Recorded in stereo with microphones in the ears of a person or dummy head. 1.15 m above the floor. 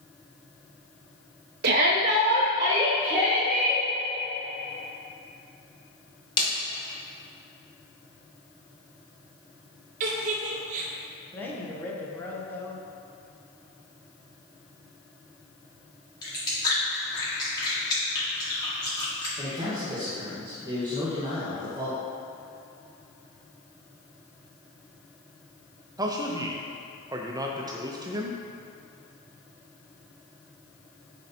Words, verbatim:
ten dollars? Are you kidding me? It ain't even rip and roll though. When it comes to this occurrence, there is no denial of the fault. How should he? Are you not betrothed to him?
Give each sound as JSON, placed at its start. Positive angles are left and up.
{"t": 1.6, "sound": "a shout", "side_deg": -45, "distance_m": 0.6}
{"t": 6.4, "sound": "a snare drum", "side_deg": 25, "distance_m": 0.9}
{"t": 10.0, "sound": "a giggle", "side_deg": -45, "distance_m": 0.9}
{"t": 11.3, "sound": "a man speaking", "side_deg": 15, "distance_m": 1.0}
{"t": 16.2, "sound": "chewing", "side_deg": 25, "distance_m": 2.0}
{"t": 19.4, "sound": "a man speaking", "side_deg": -20, "distance_m": 1.3}
{"t": 26.0, "sound": "a man speaking", "side_deg": -20, "distance_m": 0.6}